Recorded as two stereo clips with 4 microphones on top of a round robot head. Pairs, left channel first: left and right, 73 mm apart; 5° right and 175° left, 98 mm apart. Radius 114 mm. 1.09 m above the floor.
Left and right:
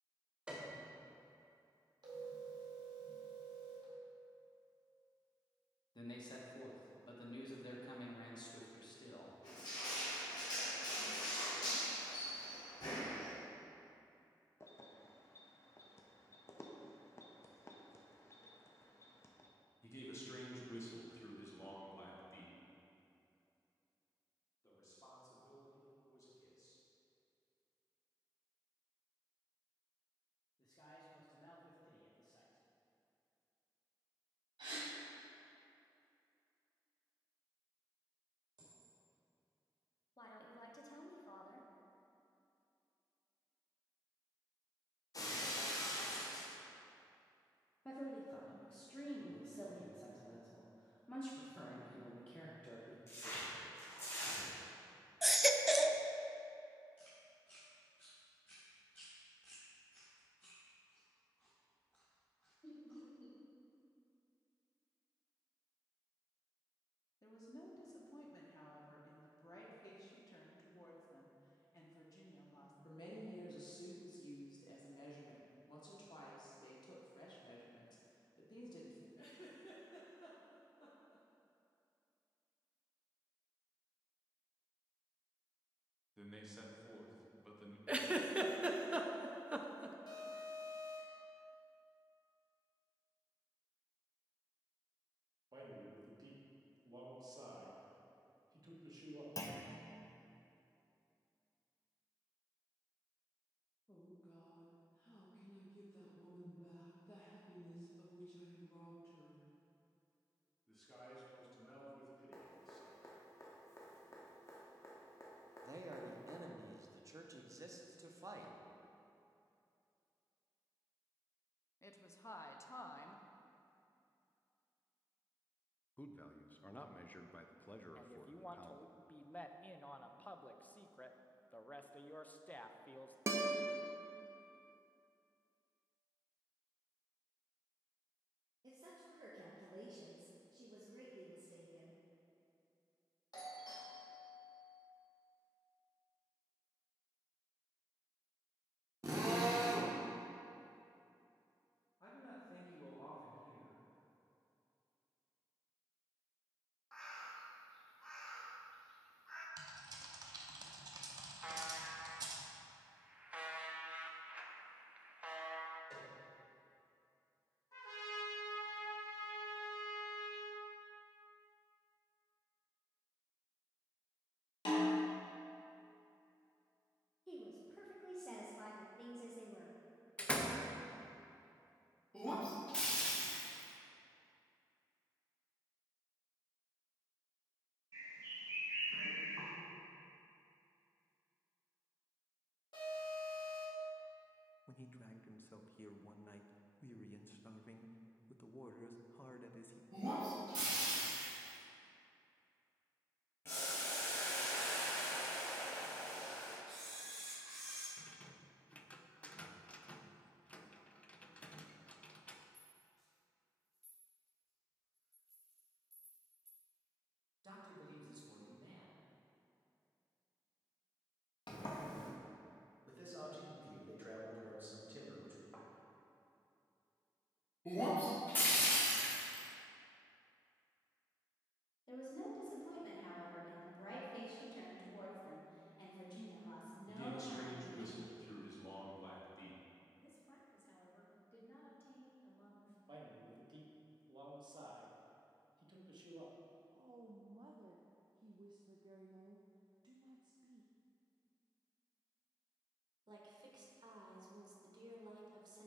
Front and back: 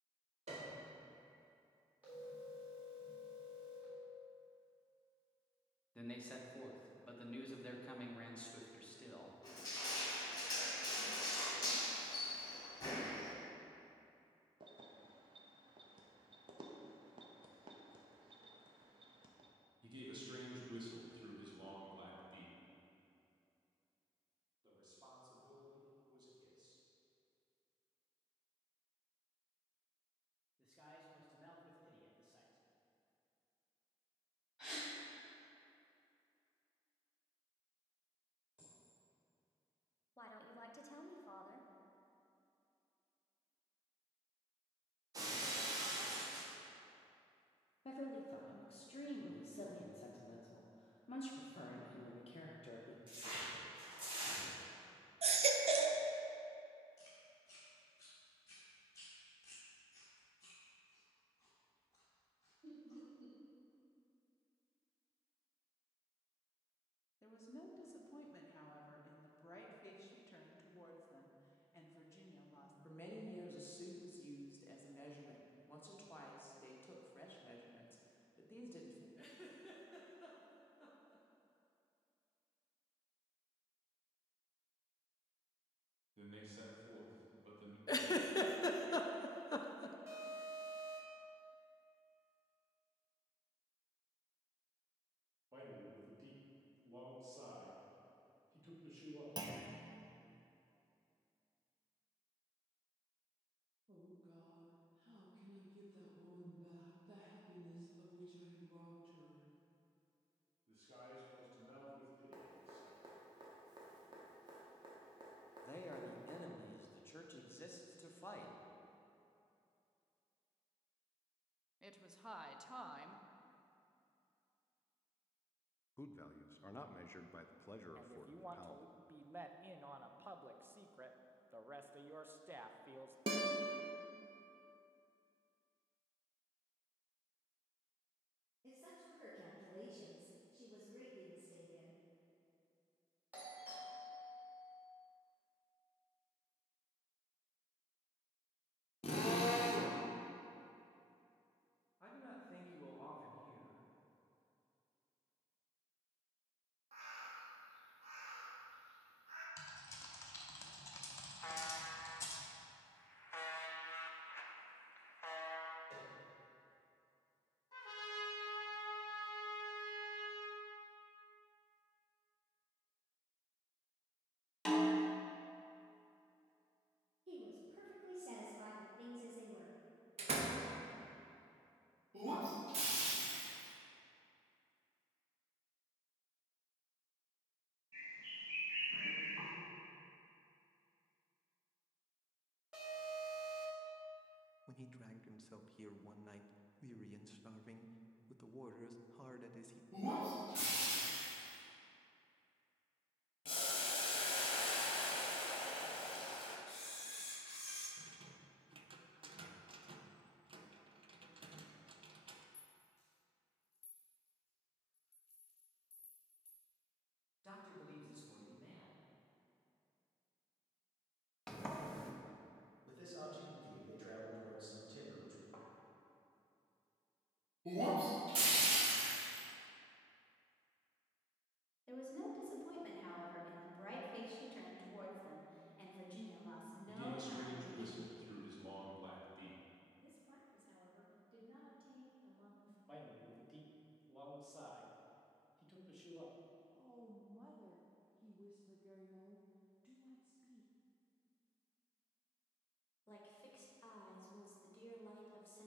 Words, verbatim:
Then they set forth, but the news of their coming ran swifter still. He gave a strange whistle through his long black beard. The responsibility was his. The skies must melt with pity at the sight. Why don't you like to tell me, Father? Beverly thought him extremely silly and sentimental, much preferring him in the character. There was no disappointment, however, in the bright face she turned towards them, and Virginia lost. For many years, a suit was used as a measurement. Once or twice, they took fresh measurements, but these didn't. Then they set forth, but the. Finally, with a deep, long sigh, he took the shoe off. Oh God, how can I give that woman back the happiness of which I have robbed her? The skies must melt with pity. They are the enemies the church exists to fight. It was high time. Food values are not measured by the pleasure and afforded. If you want power. to be let in on a public secret, the rest of your staff feels. If such were her calculations, she was greatly mistaken. I do not think you will often hear. He was perfectly satisfied with things as they were. Whoops! When he dragged himself here one night, weary and starving, with the warders hard at his heels. Doctor believes this will be mad. With this object in view, they traveled towards some timber which would. There was no disappointment, however, in the bright face she turned towards them, and Virginia lost no time. He gave a strange whistle through his long black beard. This practice, however, did not obtain among. Finally, with a deep, long sigh, he took the shoe off. Oh, mother, he whispered very low, do not speak. Like fixed eyes was the dear light of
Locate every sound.
0.5 s a piano: 165° right, 1.1 m
2.0 s a phone ringing: 105° right, 1.9 m
6.0 s a man speaking: 75° left, 1.2 m
9.4 s crushing: 50° left, 1.5 m
14.6 s keys jangling: 140° left, 0.6 m
19.8 s a man speaking: 140° left, 1.7 m
24.6 s a man speaking: 130° left, 2.5 m
30.6 s a man speaking: 95° left, 1.3 m
34.6 s a gasp: 95° right, 2.5 m
38.6 s a dropped coin: 105° right, 2 m
40.2 s a woman speaking: 60° left, 0.9 m
45.1 s breaking glass: 125° left, 0.8 m
47.9 s a woman speaking: 20° left, 0.6 m
53.1 s tearing paper: 140° left, 3 m
55.2 s a baby crying: straight behind, 0.6 m
57.0 s chewing: 20° left, 0.7 m
62.6 s laughter: 145° left, 2 m
67.2 s a woman speaking: 55° left, 0.9 m
72.8 s a woman speaking: 65° left, 1.2 m
79.2 s a giggle: 85° left, 0.7 m
86.2 s a man speaking: 175° right, 1.5 m
87.9 s a giggle: 25° right, 0.5 m
90.1 s an alarm: 115° left, 1.7 m
95.5 s a man speaking: 120° right, 1.6 m
99.4 s a clunk: 130° left, 0.8 m
103.9 s a woman speaking: 145° left, 1.3 m
110.7 s a man speaking: 175° left, 2.5 m
112.3 s dripping: 135° left, 0.9 m
115.6 s a man speaking: 65° right, 0.8 m
121.8 s a woman speaking: 95° left, 0.6 m
126.0 s a man speaking: 45° left, 0.5 m
128.0 s a man speaking: 135° left, 0.6 m
133.3 s a guitar: 140° right, 0.5 m
138.6 s a woman speaking: 115° right, 1.0 m
143.3 s a doorbell: 105° left, 1.8 m
149.0 s a drill: 35° right, 0.7 m
152.0 s a man speaking: 70° left, 1.2 m
156.9 s a bird: 170° left, 0.8 m
159.6 s typing on a keyboard: 65° right, 0.8 m
161.4 s a buzzer: 40° right, 0.8 m
165.9 s a piano: 175° left, 1.8 m
167.7 s a trumpet: 50° left, 1.5 m
174.7 s a snare drum: 85° left, 1.5 m
177.3 s a woman speaking: 175° left, 1.0 m
180.2 s a door slam: 165° left, 0.8 m
182.1 s breaking glass: 170° left, 1.3 m
187.9 s a bird: 120° right, 1.6 m
192.7 s an alarm: 95° left, 2.5 m
194.7 s a man speaking: 80° left, 0.6 m
199.9 s breaking glass: 110° right, 2 m
203.4 s boiling: 30° left, 1.1 m
206.7 s a camera shutter: 10° right, 0.7 m
208.0 s a rattle: 160° left, 0.6 m
212.5 s a rattle: 5° left, 1.2 m
217.4 s a man speaking: 105° right, 1.8 m
221.5 s a sliding door: 80° left, 1.0 m
222.9 s a man speaking: 150° right, 2.5 m
225.5 s a thud: 15° left, 0.9 m
227.7 s breaking glass: 155° left, 1.1 m
231.9 s a woman speaking: 75° left, 2 m
236.9 s a man speaking: 130° left, 1.9 m
240.0 s a woman speaking: 150° left, 2.5 m
242.9 s a man speaking: 95° right, 1.3 m
246.7 s a woman speaking: 105° right, 0.5 m
253.1 s a woman speaking: 70° right, 1.3 m